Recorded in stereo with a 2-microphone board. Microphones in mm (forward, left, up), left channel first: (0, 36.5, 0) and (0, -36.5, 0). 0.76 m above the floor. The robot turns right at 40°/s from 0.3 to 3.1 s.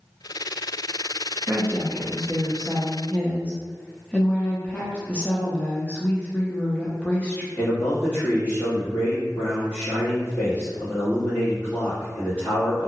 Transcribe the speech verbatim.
Reddeck is there selling his, and when I packed the saddlebags, we three rode up Brace Street. And above the tree shone the great, round, shining face of an illuminated clock in the tower of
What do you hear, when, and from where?
1.5 s a woman speaking: 40° right, 0.6 m; by 7.5 s 25° left, 0.6 m
7.6 s a man speaking: centre (ahead or behind), 1.8 m